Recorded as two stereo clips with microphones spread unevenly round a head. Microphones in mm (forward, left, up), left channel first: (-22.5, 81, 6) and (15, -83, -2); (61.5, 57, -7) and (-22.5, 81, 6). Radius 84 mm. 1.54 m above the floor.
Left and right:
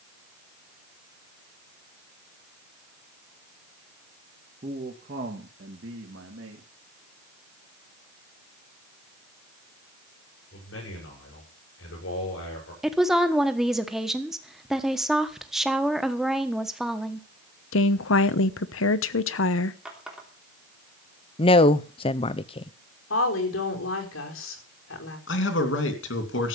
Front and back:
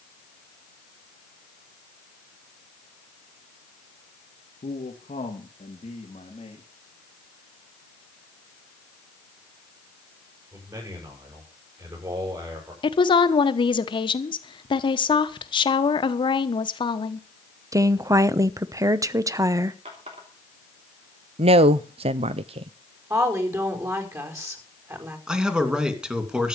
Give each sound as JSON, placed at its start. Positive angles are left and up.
{"t": 4.6, "sound": "a man speaking", "azimuth_deg": -25, "distance_m": 1.6}
{"t": 10.5, "sound": "a man speaking", "azimuth_deg": 120, "distance_m": 7.0}
{"t": 12.8, "sound": "a woman speaking", "azimuth_deg": 10, "distance_m": 1.3}
{"t": 17.7, "sound": "a woman speaking", "azimuth_deg": 110, "distance_m": 1.0}
{"t": 19.9, "sound": "a running tap", "azimuth_deg": -165, "distance_m": 3.0}
{"t": 21.4, "sound": "a woman speaking", "azimuth_deg": 165, "distance_m": 0.8}
{"t": 23.1, "sound": "a woman speaking", "azimuth_deg": 110, "distance_m": 4.5}
{"t": 25.3, "sound": "a man speaking", "azimuth_deg": 85, "distance_m": 3.0}